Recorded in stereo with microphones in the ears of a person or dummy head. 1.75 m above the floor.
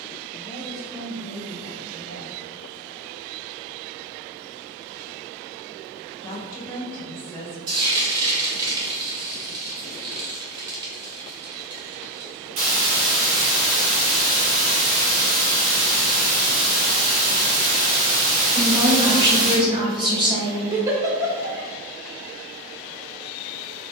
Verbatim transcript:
Doctor Benton says... And going up, she hears an officer say,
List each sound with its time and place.
0.3 s a woman speaking: 10° left (ahead or behind), 1.3 m
6.2 s a woman speaking: 15° left (ahead or behind), 0.6 m
7.7 s frying: 25° right (ahead or behind), 0.9 m
12.6 s a hiss: 45° right (ahead or behind), 1.2 m
18.6 s a woman speaking: 25° right (ahead or behind), 0.8 m
20.7 s a giggle: 15° right (ahead or behind), 0.7 m